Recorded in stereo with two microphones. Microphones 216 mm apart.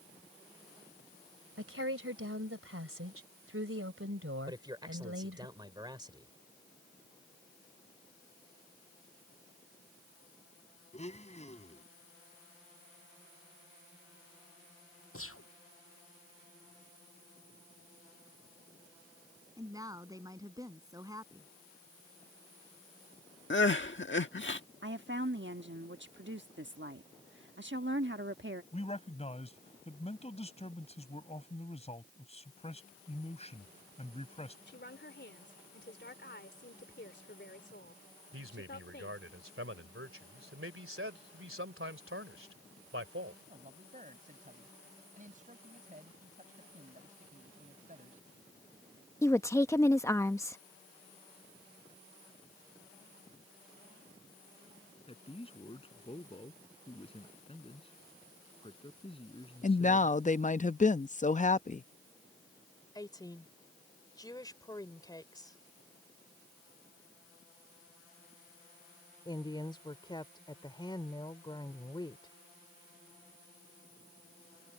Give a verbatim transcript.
I carried her down the passage, through the open door, but if your Excellency and laid doubt my veracity... And now they might have been so happy. I have found the engine which produced this light. I shall learn how to repair it. We recognized that mental disturbances were often the result of suppressed emotion and repressed... She wrung her hands, and his dark eyes seemed to pierce her very soul. These she may be regarded faint. as feminine virtues, and may be said to be sometimes tarnished. By fault. A lovely bird, said Teddy, and in stroking his head, he touched the pin that was sticking between its feathers. He would take him in his arms. At these words, Bobo, who was in attendance, pricked up his ears and, and now they might have been so happy. eighteen. Jewish Purim cakes. Indians were kept at the hand mill grinding wheat.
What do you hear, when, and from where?
1.6 s a woman speaking: 80° right
4.5 s a man speaking: 20° right (ahead or behind)
10.9 s a blender: 30° left (ahead or behind)
15.1 s a gunshot: 85° left
19.6 s a woman speaking: 15° right (ahead or behind)
23.5 s crying: 60° left (ahead or behind)
24.8 s a woman speaking: 60° right (ahead or behind)
28.7 s a man speaking: 30° left (ahead or behind)
34.7 s a woman speaking: 55° left (ahead or behind)
38.3 s a man speaking: 75° right (ahead or behind)
43.5 s a man speaking: 35° right (ahead or behind)
49.2 s a woman speaking: 15° left (ahead or behind)
55.1 s a man speaking: 25° left (ahead or behind)
59.6 s a woman speaking: 35° left (ahead or behind)
63.0 s a woman speaking: 20° left (ahead or behind)
69.2 s a woman speaking: 20° left (ahead or behind)